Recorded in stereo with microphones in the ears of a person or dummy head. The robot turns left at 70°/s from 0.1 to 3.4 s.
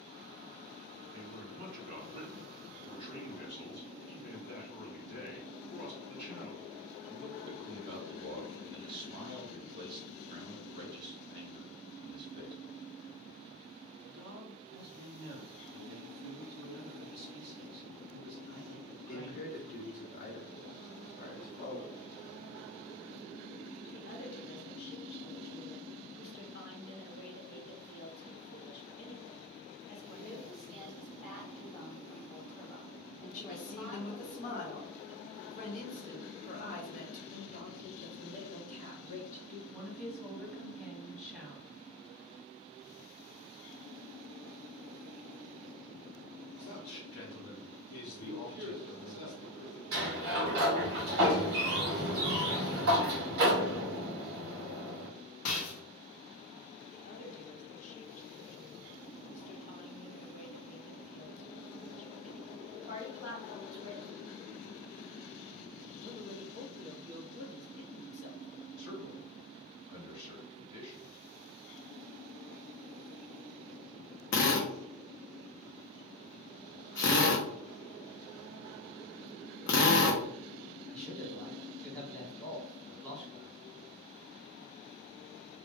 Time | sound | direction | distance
1.1 | a man speaking | 75° right | 0.8 m
7.1 | a man speaking | 30° right (ahead or behind) | 0.9 m
14.0 | a man speaking | 55° right (ahead or behind) | 0.7 m
19.1 | a man speaking | 55° left (ahead or behind) | 0.7 m
23.9 | a woman speaking | 50° left (ahead or behind) | 0.8 m
30.1 | a woman speaking | 35° left (ahead or behind) | 1.1 m
33.3 | a woman speaking | 45° left (ahead or behind) | 0.9 m
37.3 | a woman speaking | 50° left (ahead or behind) | 0.9 m
39.7 | a woman speaking | 5° left (ahead or behind) | 1.2 m
46.6 | a man speaking | 65° left (ahead or behind) | 1.0 m
48.2 | a man speaking | 75° left (ahead or behind) | 1.2 m
49.9 | a sliding door | 55° right (ahead or behind) | 1.0 m
55.5 | a rattle | 75° left (ahead or behind) | 0.5 m
56.9 | a woman speaking | 40° left (ahead or behind) | 0.5 m
62.7 | a woman speaking | 80° left | 1.4 m
65.9 | a man speaking | 35° left (ahead or behind) | 0.7 m
68.8 | a man speaking | 70° left (ahead or behind) | 1.4 m
74.3 | a drill | 60° left (ahead or behind) | 0.6 m
80.9 | a man speaking | 5° left (ahead or behind) | 1.3 m